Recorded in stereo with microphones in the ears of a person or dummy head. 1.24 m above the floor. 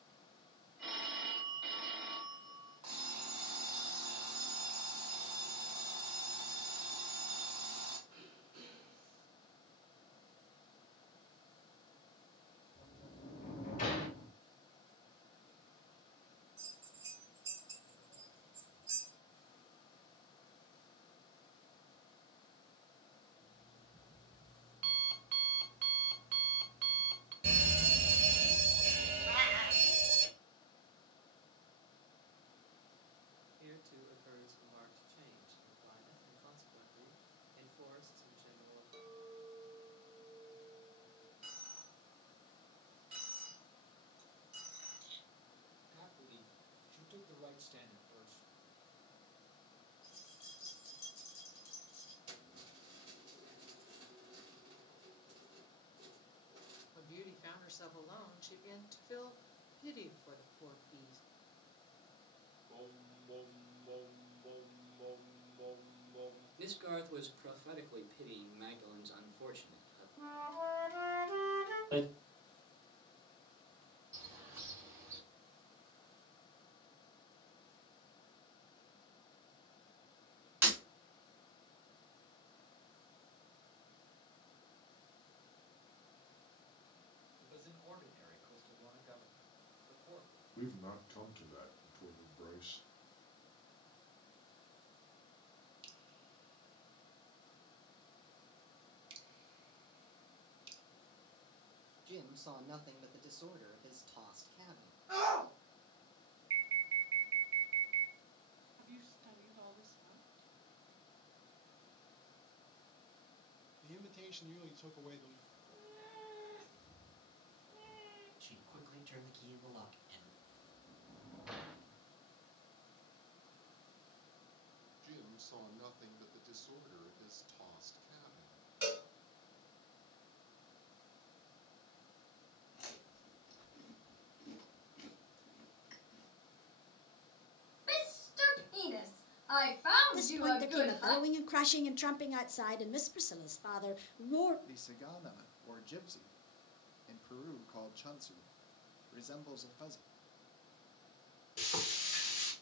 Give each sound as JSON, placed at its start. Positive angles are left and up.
{"t": 0.8, "sound": "a phone ringing", "side_deg": 0, "distance_m": 2.0}
{"t": 2.8, "sound": "an alarm clock", "side_deg": -20, "distance_m": 0.8}
{"t": 8.1, "sound": "throat clearing", "side_deg": -50, "distance_m": 1.3}
{"t": 12.8, "sound": "a sliding door", "side_deg": 35, "distance_m": 1.2}
{"t": 16.6, "sound": "a bell", "side_deg": -20, "distance_m": 2.5}
{"t": 23.4, "sound": "an alarm clock", "side_deg": -40, "distance_m": 0.6}
{"t": 27.4, "sound": "a fire alarm", "side_deg": -40, "distance_m": 2.5}
{"t": 29.3, "sound": "a cat meowing", "side_deg": -30, "distance_m": 1.3}
{"t": 33.6, "sound": "a man speaking", "side_deg": -50, "distance_m": 0.9}
{"t": 38.9, "sound": "a clink", "side_deg": -20, "distance_m": 0.7}
{"t": 41.4, "sound": "a dropped coin", "side_deg": -25, "distance_m": 1.5}
{"t": 45.9, "sound": "a man speaking", "side_deg": -15, "distance_m": 3.5}
{"t": 50.0, "sound": "keys jangling", "side_deg": 45, "distance_m": 2.0}
{"t": 52.3, "sound": "keys jangling", "side_deg": -35, "distance_m": 2.5}
{"t": 57.0, "sound": "a woman speaking", "side_deg": 20, "distance_m": 0.8}
{"t": 62.7, "sound": "singing", "side_deg": -10, "distance_m": 1.3}
{"t": 66.6, "sound": "a man speaking", "side_deg": -60, "distance_m": 1.0}
{"t": 70.2, "sound": "a flute", "side_deg": -15, "distance_m": 1.0}
{"t": 71.9, "sound": "hammering", "side_deg": -25, "distance_m": 2.5}
{"t": 74.1, "sound": "a bird", "side_deg": -15, "distance_m": 3.0}
{"t": 80.6, "sound": "breaking glass", "side_deg": -15, "distance_m": 2.5}
{"t": 87.4, "sound": "a man speaking", "side_deg": -5, "distance_m": 1.6}
{"t": 90.5, "sound": "a man speaking", "side_deg": 25, "distance_m": 1.2}
{"t": 95.8, "sound": "dripping", "side_deg": -30, "distance_m": 0.9}
{"t": 102.1, "sound": "a man speaking", "side_deg": -25, "distance_m": 0.7}
{"t": 105.1, "sound": "a shout", "side_deg": -5, "distance_m": 1.2}
{"t": 106.5, "sound": "an alarm", "side_deg": -70, "distance_m": 1.2}
{"t": 108.8, "sound": "a woman speaking", "side_deg": -45, "distance_m": 0.8}
{"t": 113.8, "sound": "a man speaking", "side_deg": 0, "distance_m": 0.7}
{"t": 115.5, "sound": "a cat meowing", "side_deg": -5, "distance_m": 2.5}
{"t": 118.4, "sound": "a man speaking", "side_deg": -40, "distance_m": 2.5}
{"t": 120.4, "sound": "a sliding door", "side_deg": 0, "distance_m": 0.7}
{"t": 125.0, "sound": "a man speaking", "side_deg": -70, "distance_m": 0.8}
{"t": 128.8, "sound": "a cowbell", "side_deg": -5, "distance_m": 1.9}
{"t": 132.7, "sound": "chewing", "side_deg": 45, "distance_m": 2.5}
{"t": 137.9, "sound": "a shout", "side_deg": 15, "distance_m": 1.7}
{"t": 140.1, "sound": "a woman speaking", "side_deg": 50, "distance_m": 0.6}
{"t": 144.7, "sound": "a man speaking", "side_deg": 20, "distance_m": 0.5}
{"t": 151.6, "sound": "frying", "side_deg": 40, "distance_m": 1.7}